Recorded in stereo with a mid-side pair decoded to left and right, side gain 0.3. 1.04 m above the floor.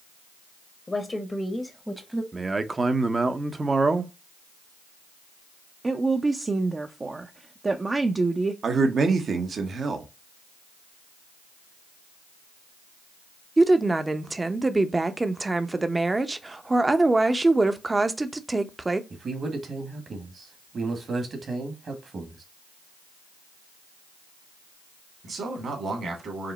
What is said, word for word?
The western breeze, which... May I climb the mountain tomorrow? It will be seen, therefore, that my duty... I heard many things in hell. You did not intend to be back in time for the marriage, or otherwise you would have caused it to take place. If we would attain happiness, we must first attain helpfulness. And so, not long afterward,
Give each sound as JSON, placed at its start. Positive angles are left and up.
{"t": 0.9, "sound": "a woman speaking", "azimuth_deg": 35, "distance_m": 1.0}
{"t": 2.3, "sound": "a man speaking", "azimuth_deg": -35, "distance_m": 0.7}
{"t": 5.8, "sound": "a woman speaking", "azimuth_deg": -35, "distance_m": 0.7}
{"t": 8.6, "sound": "a man speaking", "azimuth_deg": -65, "distance_m": 1.0}
{"t": 13.6, "sound": "a woman speaking", "azimuth_deg": -25, "distance_m": 0.8}
{"t": 19.1, "sound": "a man speaking", "azimuth_deg": -60, "distance_m": 1.8}
{"t": 25.2, "sound": "a man speaking", "azimuth_deg": -70, "distance_m": 2.5}